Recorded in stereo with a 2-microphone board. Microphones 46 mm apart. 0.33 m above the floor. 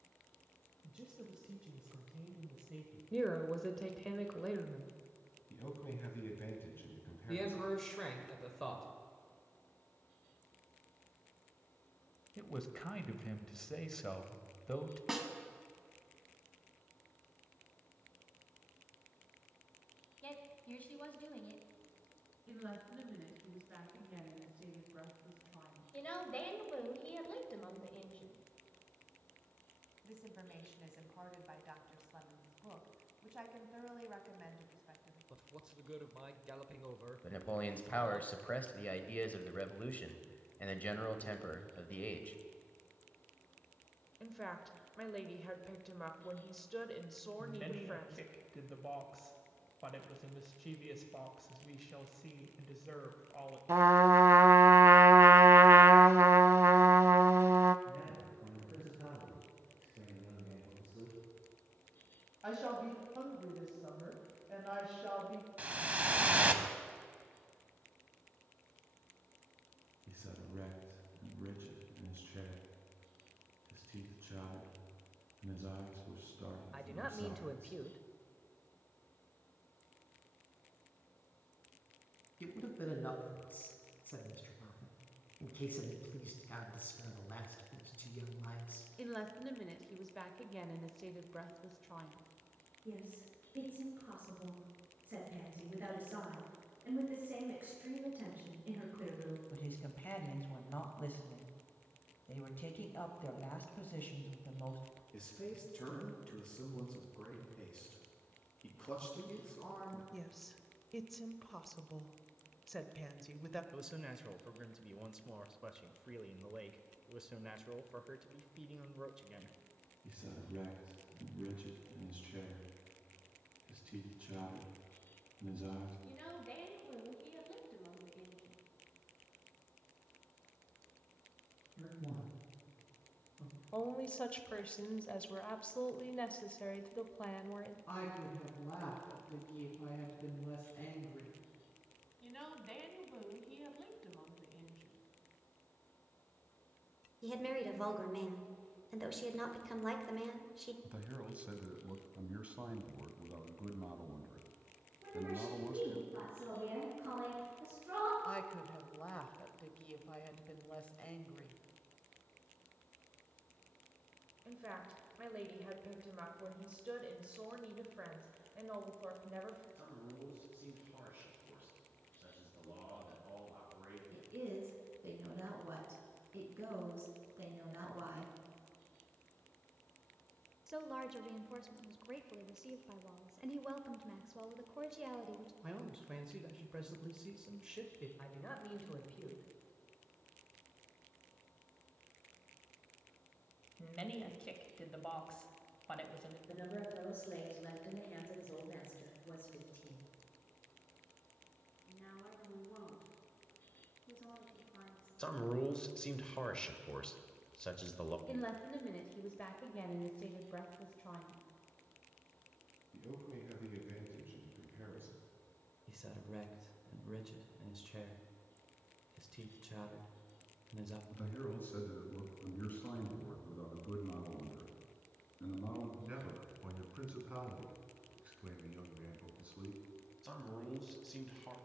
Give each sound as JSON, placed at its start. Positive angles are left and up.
{"t": 0.8, "sound": "a woman speaking", "side_deg": -20, "distance_m": 1.6}
{"t": 3.1, "sound": "a woman speaking", "side_deg": 5, "distance_m": 0.9}
{"t": 5.5, "sound": "a man speaking", "side_deg": 55, "distance_m": 2.5}
{"t": 7.3, "sound": "a man speaking", "side_deg": 10, "distance_m": 1.6}
{"t": 12.4, "sound": "a man speaking", "side_deg": 15, "distance_m": 1.4}
{"t": 15.1, "sound": "a snare drum", "side_deg": -10, "distance_m": 1.6}
{"t": 20.2, "sound": "a woman speaking", "side_deg": 40, "distance_m": 2.0}
{"t": 22.5, "sound": "a woman speaking", "side_deg": -30, "distance_m": 4.0}
{"t": 25.9, "sound": "a woman speaking", "side_deg": 30, "distance_m": 1.9}
{"t": 30.0, "sound": "a woman speaking", "side_deg": -20, "distance_m": 1.8}
{"t": 35.3, "sound": "a man speaking", "side_deg": -15, "distance_m": 0.9}
{"t": 37.2, "sound": "a man speaking", "side_deg": 40, "distance_m": 1.2}
{"t": 44.2, "sound": "a woman speaking", "side_deg": 5, "distance_m": 1.1}
{"t": 47.4, "sound": "a woman speaking", "side_deg": 5, "distance_m": 1.1}
{"t": 53.7, "sound": "a trumpet", "side_deg": -80, "distance_m": 0.5}
{"t": 57.9, "sound": "a man speaking", "side_deg": -40, "distance_m": 5.0}
{"t": 62.4, "sound": "a woman speaking", "side_deg": -15, "distance_m": 2.5}
{"t": 65.6, "sound": "a whoosh", "side_deg": -35, "distance_m": 0.9}
{"t": 70.1, "sound": "a man speaking", "side_deg": -65, "distance_m": 3.5}
{"t": 76.7, "sound": "a man speaking", "side_deg": -5, "distance_m": 0.9}
{"t": 82.4, "sound": "a man speaking", "side_deg": 45, "distance_m": 2.5}
{"t": 89.0, "sound": "a woman speaking", "side_deg": 5, "distance_m": 0.9}
{"t": 92.8, "sound": "a woman speaking", "side_deg": -50, "distance_m": 6.0}
{"t": 99.5, "sound": "a woman speaking", "side_deg": 45, "distance_m": 1.7}
{"t": 105.1, "sound": "a man speaking", "side_deg": 20, "distance_m": 6.0}
{"t": 110.1, "sound": "a woman speaking", "side_deg": 5, "distance_m": 1.0}
{"t": 113.7, "sound": "a man speaking", "side_deg": -10, "distance_m": 0.9}
{"t": 120.0, "sound": "a man speaking", "side_deg": -30, "distance_m": 7.5}
{"t": 126.0, "sound": "a woman speaking", "side_deg": 25, "distance_m": 5.0}
{"t": 131.8, "sound": "a man speaking", "side_deg": 0, "distance_m": 5.5}
{"t": 133.7, "sound": "a woman speaking", "side_deg": 30, "distance_m": 1.1}
{"t": 137.9, "sound": "a woman speaking", "side_deg": 45, "distance_m": 3.5}
{"t": 142.2, "sound": "a woman speaking", "side_deg": 10, "distance_m": 2.0}
{"t": 147.2, "sound": "a woman speaking", "side_deg": -5, "distance_m": 1.4}
{"t": 150.8, "sound": "a man speaking", "side_deg": -30, "distance_m": 1.6}
{"t": 155.0, "sound": "a woman speaking", "side_deg": -50, "distance_m": 6.0}
{"t": 158.2, "sound": "a woman speaking", "side_deg": 30, "distance_m": 1.2}
{"t": 164.4, "sound": "a woman speaking", "side_deg": -30, "distance_m": 1.6}
{"t": 169.8, "sound": "a man speaking", "side_deg": -60, "distance_m": 6.0}
{"t": 174.1, "sound": "a woman speaking", "side_deg": -70, "distance_m": 3.5}
{"t": 180.7, "sound": "a woman speaking", "side_deg": -10, "distance_m": 0.9}
{"t": 185.6, "sound": "a man speaking", "side_deg": -15, "distance_m": 1.2}
{"t": 188.2, "sound": "a man speaking", "side_deg": 30, "distance_m": 1.7}
{"t": 193.8, "sound": "a woman speaking", "side_deg": 25, "distance_m": 1.6}
{"t": 196.5, "sound": "a woman speaking", "side_deg": 55, "distance_m": 4.5}
{"t": 201.9, "sound": "a woman speaking", "side_deg": 30, "distance_m": 6.0}
{"t": 205.2, "sound": "a man speaking", "side_deg": 20, "distance_m": 1.2}
{"t": 208.3, "sound": "a woman speaking", "side_deg": 30, "distance_m": 1.2}
{"t": 212.9, "sound": "a man speaking", "side_deg": -55, "distance_m": 5.0}
{"t": 215.9, "sound": "a man speaking", "side_deg": -10, "distance_m": 1.4}
{"t": 221.1, "sound": "a man speaking", "side_deg": 45, "distance_m": 4.5}
{"t": 226.0, "sound": "a man speaking", "side_deg": -30, "distance_m": 3.5}
{"t": 230.2, "sound": "a man speaking", "side_deg": 0, "distance_m": 2.5}